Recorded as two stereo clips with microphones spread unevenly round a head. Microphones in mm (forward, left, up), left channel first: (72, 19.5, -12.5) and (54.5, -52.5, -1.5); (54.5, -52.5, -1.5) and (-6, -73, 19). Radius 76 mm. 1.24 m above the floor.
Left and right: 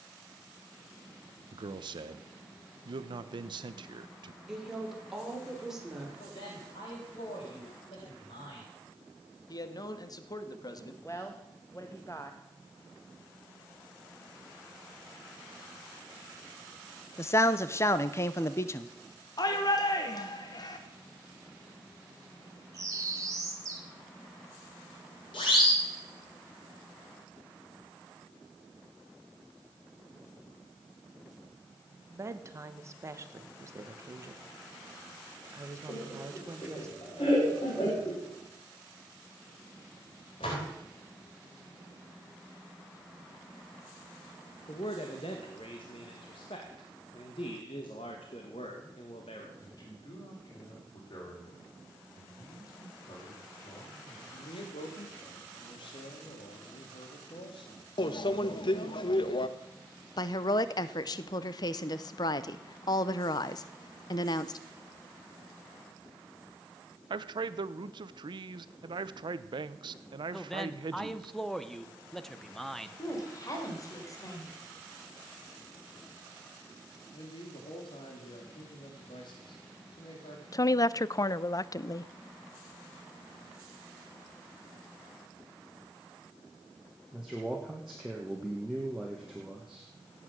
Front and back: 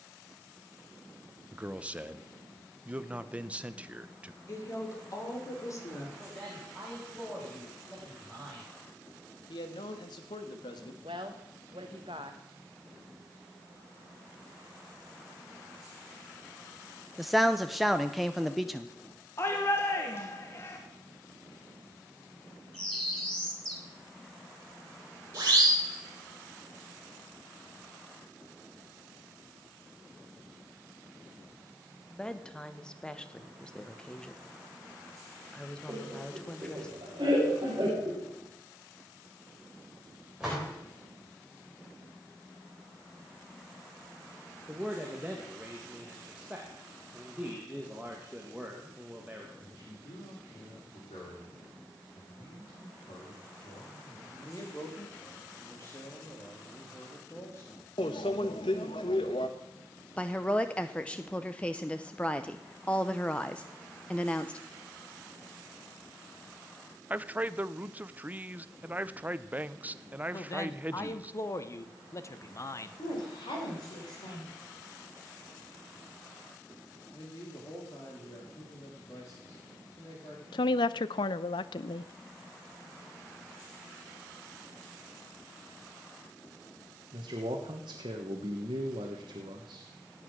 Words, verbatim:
The girl said, "You have not been sent here to..." He killed all that was left. Then I implore you, let me be mine. He had known and supported the president. Well, what have you got? The sounds of shouting came from the Beecham. Are you ready? Bedtime especially was their occasion. I was not allowed to undress. The word evidently raised me in respect. Indeed, it is a large good word, and will bear it. If you do not care to bury it, and we two fellows join you. We had broken camp and were sailing away when we heard a door slam. Oh, someone didn't clear what? By heroic effort, she pulled her face into sobriety, all but her eyes, and announced, "I've tried the roots of trees, and I've tried banks, and I've well, tried then, hedges." I implore you, let her be mine. Good heavens, he exclaimed. Indeed, the whole time we are keeping up prices to make our... Tony left her corner reluctantly. Mister Walcott's care will be new life to us.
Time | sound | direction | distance
1.5 | a man speaking | 85° right | 0.8 m
4.5 | a woman speaking | 20° right | 3.5 m
6.2 | a man speaking | 105° left | 7.5 m
9.5 | a man speaking | 45° left | 1.6 m
11.0 | a woman speaking | 150° left | 1.5 m
17.2 | a man speaking | 90° left | 0.6 m
19.4 | a shout | 65° left | 1.1 m
22.7 | a bird | 60° right | 3.5 m
25.3 | a siren | 125° left | 5.5 m
32.1 | a woman speaking | 50° right | 1.5 m
35.9 | laughter | 135° left | 5 m
40.4 | a door slam | 115° left | 3.5 m
44.7 | a man speaking | 115° left | 1.4 m
49.6 | a man speaking | 50° left | 6 m
54.3 | a man speaking | 85° left | 2.5 m
58.0 | a microwave | 60° left | 0.8 m
60.2 | a woman speaking | 85° left | 0.7 m
67.1 | a man speaking | 90° right | 0.8 m
70.3 | a man speaking | 5° right | 1.2 m
73.0 | a woman speaking | 35° left | 4.5 m
77.1 | a man speaking | 80° left | 3.5 m
80.5 | a woman speaking | 30° left | 0.5 m
87.1 | a man speaking | 165° left | 1.5 m